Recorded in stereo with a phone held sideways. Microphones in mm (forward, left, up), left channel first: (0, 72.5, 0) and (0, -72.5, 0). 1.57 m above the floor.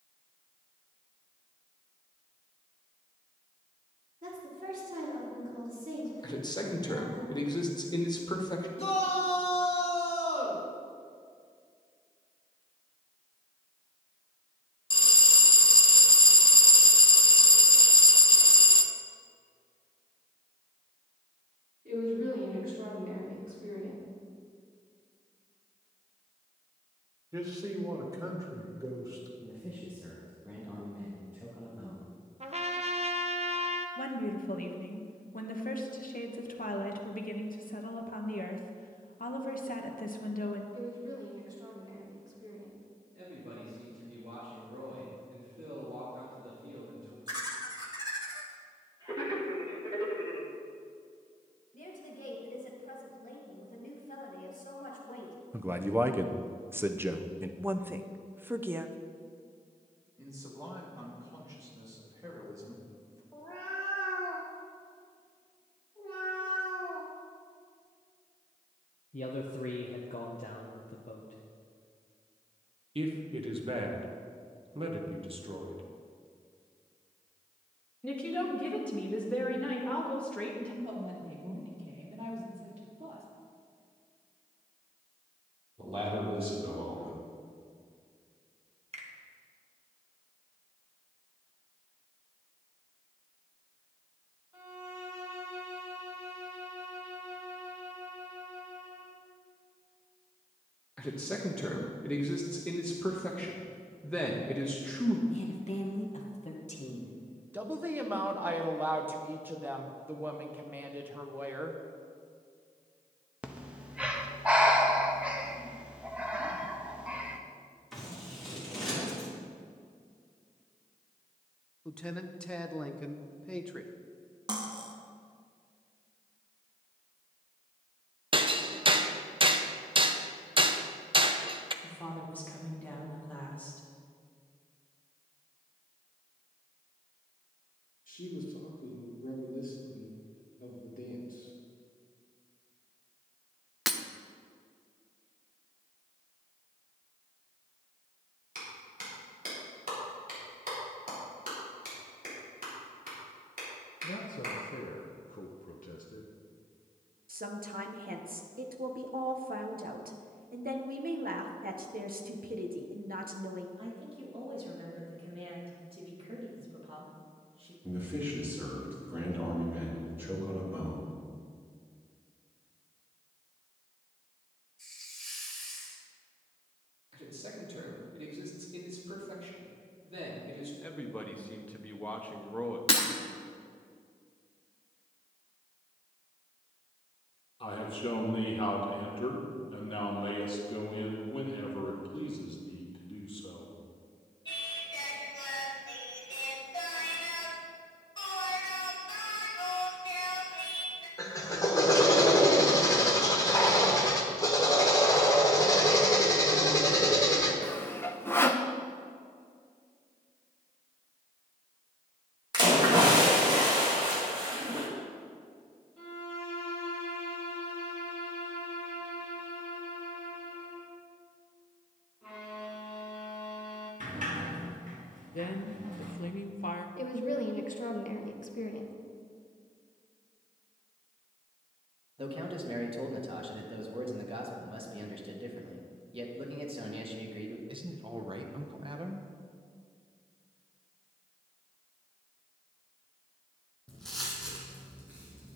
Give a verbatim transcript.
And its second term, it exists in its perfection. Just see what a country goes through. The fishes, sir. Grand Army Men. Choke on a bone. One beautiful evening, when the first shades of twilight were beginning to settle upon the earth, Oliver sat at this window and... It was really an extraordinary experience. Everybody seemed to be watching Roy, and Phil walked onto the field and told... Near to the gate that is at present laden with a new felony of so much weight. I'm glad you like it, said Joe. And one thing, forgive. In sublime unconsciousness of heroism, the other three had gone down with the boat. If it is bad, let it be destroyed. And if you don't give it to me this very night, I'll go straight and tell them that Nick Mooney came and I was in such a fuss. The latter listened a moment. At its second term, it exists in its perfection. Then it is true. We had a family of thirteen. Double the amount I had allowed to each of them, the woman commanded her lawyer. Lieutenant Tad Lincoln, Patriot. Father was coming down at last. She was talking reminiscently of the dance. That's unfair, folk protested. Sometime hence it will be all found out. And then we may laugh at their stupidity in not knowing. I think you always remembered the command to be courteous, Papa. She... And the fish is served, Grand Army Men choke on a bone. At its second term, it exists in its perfection. Then it is... Everybody seemed to be watching Roy. I have shown thee how to enter, and thou mayest go in whenever it pleases thee to do so. Then the flaming fire... It was really an extraordinary experience. Though Countess Mary told Natasha that those words in the gospel must be understood differently, yet looking at Sonia, she agreed with... Isn't it all right, Uncle Adam?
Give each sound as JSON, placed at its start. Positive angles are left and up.
{"t": 4.2, "sound": "a woman speaking", "side_deg": -70, "distance_m": 4.5}
{"t": 6.2, "sound": "a man speaking", "side_deg": 30, "distance_m": 1.4}
{"t": 8.8, "sound": "a shout", "side_deg": 45, "distance_m": 2.5}
{"t": 14.9, "sound": "a bell", "side_deg": 35, "distance_m": 0.6}
{"t": 21.9, "sound": "a woman speaking", "side_deg": -80, "distance_m": 4.5}
{"t": 27.3, "sound": "a man speaking", "side_deg": -25, "distance_m": 1.8}
{"t": 29.4, "sound": "a man speaking", "side_deg": -10, "distance_m": 1.7}
{"t": 32.4, "sound": "a trumpet", "side_deg": -50, "distance_m": 0.7}
{"t": 34.0, "sound": "a woman speaking", "side_deg": 70, "distance_m": 1.1}
{"t": 40.7, "sound": "a woman speaking", "side_deg": -25, "distance_m": 3.0}
{"t": 43.1, "sound": "a man speaking", "side_deg": -70, "distance_m": 2.5}
{"t": 47.3, "sound": "laughter", "side_deg": -30, "distance_m": 3.0}
{"t": 51.7, "sound": "a woman speaking", "side_deg": 60, "distance_m": 1.9}
{"t": 55.5, "sound": "a man speaking", "side_deg": -15, "distance_m": 0.7}
{"t": 57.6, "sound": "a woman speaking", "side_deg": -15, "distance_m": 0.5}
{"t": 60.2, "sound": "a man speaking", "side_deg": -20, "distance_m": 2.5}
{"t": 63.3, "sound": "a cat meowing", "side_deg": 15, "distance_m": 3.5}
{"t": 69.1, "sound": "a man speaking", "side_deg": 60, "distance_m": 0.8}
{"t": 73.0, "sound": "a man speaking", "side_deg": -40, "distance_m": 1.3}
{"t": 78.0, "sound": "a woman speaking", "side_deg": 10, "distance_m": 2.0}
{"t": 80.8, "sound": "a woman speaking", "side_deg": -50, "distance_m": 2.5}
{"t": 85.8, "sound": "a man speaking", "side_deg": -40, "distance_m": 3.5}
{"t": 88.9, "sound": "a finger snap", "side_deg": -45, "distance_m": 1.3}
{"t": 94.5, "sound": "a violin", "side_deg": -25, "distance_m": 2.0}
{"t": 101.0, "sound": "a man speaking", "side_deg": 5, "distance_m": 0.9}
{"t": 105.3, "sound": "a woman speaking", "side_deg": 55, "distance_m": 1.7}
{"t": 107.5, "sound": "a woman speaking", "side_deg": -15, "distance_m": 1.0}
{"t": 113.4, "sound": "breathing", "side_deg": -10, "distance_m": 0.8}
{"t": 117.9, "sound": "scissors", "side_deg": 0, "distance_m": 3.5}
{"t": 121.8, "sound": "a man speaking", "side_deg": 5, "distance_m": 0.7}
{"t": 124.5, "sound": "cutlery clinking", "side_deg": -30, "distance_m": 1.0}
{"t": 128.3, "sound": "hammering", "side_deg": -35, "distance_m": 0.5}
{"t": 131.8, "sound": "a woman speaking", "side_deg": 10, "distance_m": 2.0}
{"t": 138.1, "sound": "a man speaking", "side_deg": 70, "distance_m": 1.7}
{"t": 143.9, "sound": "breaking glass", "side_deg": 0, "distance_m": 0.6}
{"t": 148.6, "sound": "a clap", "side_deg": -75, "distance_m": 3.5}
{"t": 154.0, "sound": "a man speaking", "side_deg": 65, "distance_m": 0.9}
{"t": 157.3, "sound": "a woman speaking", "side_deg": -85, "distance_m": 1.0}
{"t": 163.8, "sound": "a woman speaking", "side_deg": -40, "distance_m": 2.5}
{"t": 167.8, "sound": "a man speaking", "side_deg": -15, "distance_m": 3.0}
{"t": 174.8, "sound": "a hiss", "side_deg": 0, "distance_m": 1.5}
{"t": 177.1, "sound": "a man speaking", "side_deg": -45, "distance_m": 2.5}
{"t": 180.8, "sound": "a man speaking", "side_deg": 10, "distance_m": 1.0}
{"t": 182.9, "sound": "breaking glass", "side_deg": 40, "distance_m": 1.5}
{"t": 187.6, "sound": "a man speaking", "side_deg": 40, "distance_m": 2.0}
{"t": 194.4, "sound": "singing", "side_deg": 30, "distance_m": 2.0}
{"t": 201.2, "sound": "a drill", "side_deg": 20, "distance_m": 1.3}
{"t": 207.6, "sound": "sawing", "side_deg": 15, "distance_m": 0.6}
{"t": 212.5, "sound": "a splash", "side_deg": -30, "distance_m": 2.5}
{"t": 216.0, "sound": "a violin", "side_deg": 10, "distance_m": 4.0}
{"t": 222.2, "sound": "a violin", "side_deg": -5, "distance_m": 2.5}
{"t": 224.0, "sound": "a sliding door", "side_deg": -60, "distance_m": 1.6}
{"t": 225.3, "sound": "a woman speaking", "side_deg": 75, "distance_m": 0.6}
{"t": 227.0, "sound": "a woman speaking", "side_deg": 60, "distance_m": 1.0}
{"t": 232.2, "sound": "a man speaking", "side_deg": -40, "distance_m": 1.6}
{"t": 237.7, "sound": "a man speaking", "side_deg": -35, "distance_m": 1.1}
{"t": 243.9, "sound": "footsteps", "side_deg": 5, "distance_m": 2.5}